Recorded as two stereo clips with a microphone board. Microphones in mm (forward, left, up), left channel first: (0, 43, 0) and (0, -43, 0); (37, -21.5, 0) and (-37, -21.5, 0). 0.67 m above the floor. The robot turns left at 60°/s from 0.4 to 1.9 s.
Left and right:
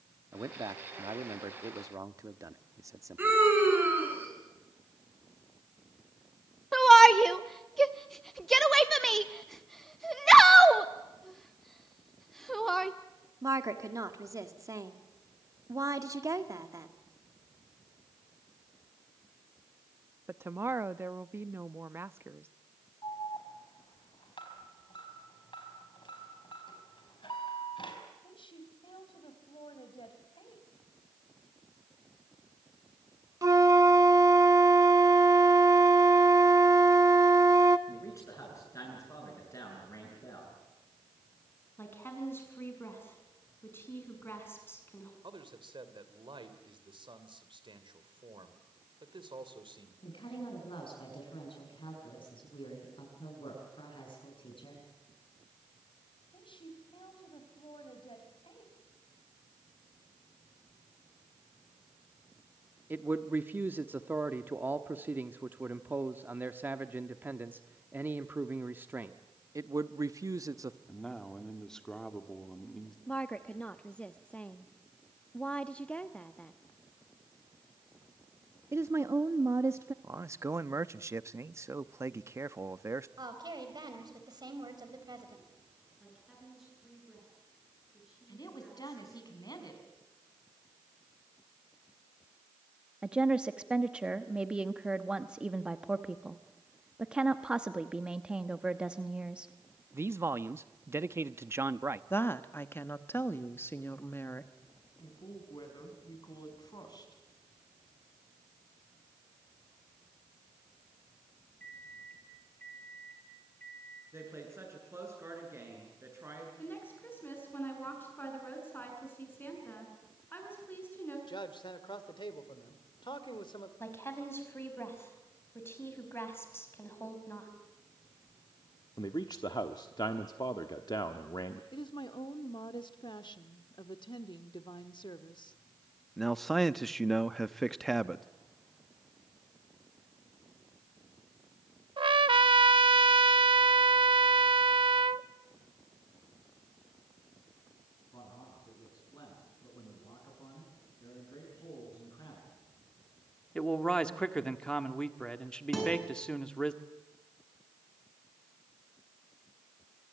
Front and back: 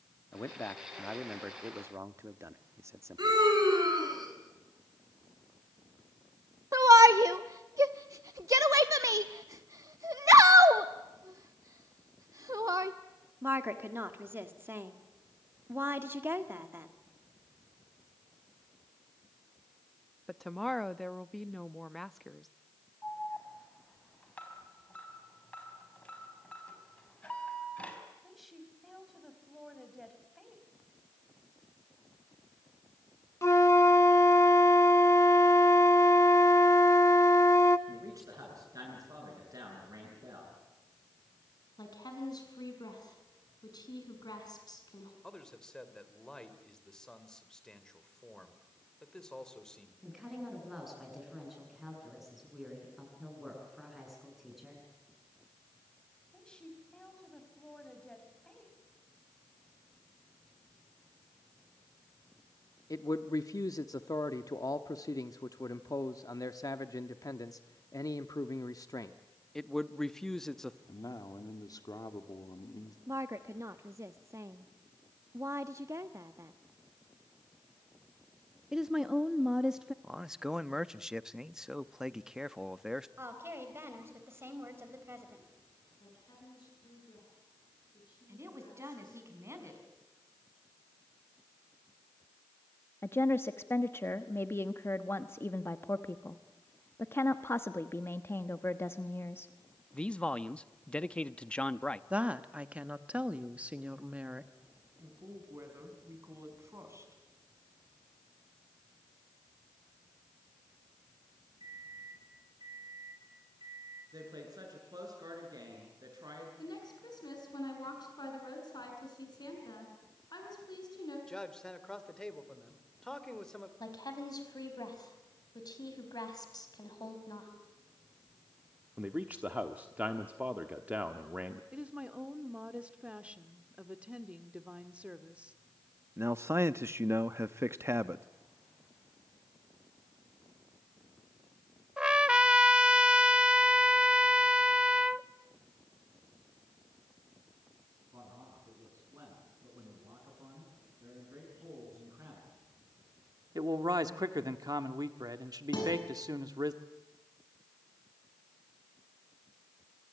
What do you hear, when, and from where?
0.3 s a man speaking: 45° right, 0.9 m; by 3.4 s 135° right, 0.9 m
3.2 s a scream: 155° right, 9 m
6.7 s a shout: 175° left, 0.7 m
13.4 s a woman speaking: 130° right, 1.7 m
20.3 s a woman speaking: 85° right, 0.5 m
23.0 s an alarm: 75° left, 4.5 m
28.2 s a woman speaking: 95° left, 3.5 m
33.4 s a flute: 45° right, 1.0 m
37.9 s a man speaking: 140° left, 8.5 m
41.8 s a woman speaking: 25° left, 6 m
45.2 s a man speaking: 80° right, 3 m
50.0 s a woman speaking: 95° left, 8 m
56.3 s a woman speaking: 80° left, 5 m
62.9 s a man speaking: 25° right, 0.9 m
69.5 s a man speaking: 80° right, 0.8 m
70.9 s a man speaking: 10° left, 1.8 m
73.1 s a woman speaking: 160° left, 0.7 m
78.7 s a woman speaking: 105° right, 0.8 m
80.0 s a man speaking: 100° right, 0.6 m
83.2 s a woman speaking: 125° right, 4.5 m
86.0 s a woman speaking: 5° right, 9.5 m
88.3 s a woman speaking: 130° left, 5 m
93.0 s a woman speaking: 20° right, 0.9 m
99.9 s a man speaking: 60° right, 0.7 m
102.1 s a woman speaking: 125° left, 1.1 m
105.0 s a woman speaking: 130° left, 5 m
111.6 s a microwave: 165° left, 8 m
114.1 s a woman speaking: 150° right, 8 m
116.6 s a woman speaking: 25° left, 7.5 m
121.3 s a man speaking: 80° left, 2.5 m
123.8 s a woman speaking: 30° left, 5 m
129.0 s a man speaking: 115° left, 1.1 m
131.7 s a woman speaking: 110° left, 1.4 m
136.2 s a man speaking: 175° left, 0.6 m
142.0 s a trumpet: 100° right, 0.5 m
148.1 s a man speaking: 130° left, 8 m
153.6 s a man speaking: 170° left, 1.4 m
155.7 s a guitar: straight ahead, 8.5 m